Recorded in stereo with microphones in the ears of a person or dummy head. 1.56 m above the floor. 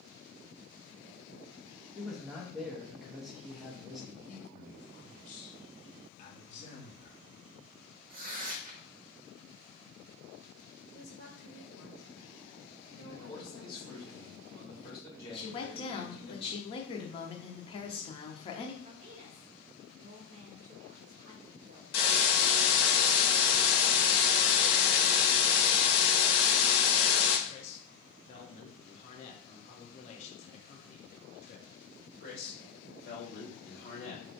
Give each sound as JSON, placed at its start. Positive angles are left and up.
{"t": 1.9, "sound": "a man speaking", "side_deg": 0, "distance_m": 1.1}
{"t": 4.3, "sound": "a man speaking", "side_deg": 40, "distance_m": 2.0}
{"t": 8.1, "sound": "tearing paper", "side_deg": -45, "distance_m": 0.7}
{"t": 10.9, "sound": "a woman speaking", "side_deg": 65, "distance_m": 2.5}
{"t": 13.0, "sound": "a man speaking", "side_deg": 25, "distance_m": 1.7}
{"t": 15.3, "sound": "a woman speaking", "side_deg": 30, "distance_m": 0.7}
{"t": 18.8, "sound": "a woman speaking", "side_deg": -45, "distance_m": 1.1}
{"t": 21.9, "sound": "a hiss", "side_deg": 75, "distance_m": 1.7}
{"t": 27.5, "sound": "a man speaking", "side_deg": 40, "distance_m": 0.9}
{"t": 32.2, "sound": "a man speaking", "side_deg": 50, "distance_m": 2.0}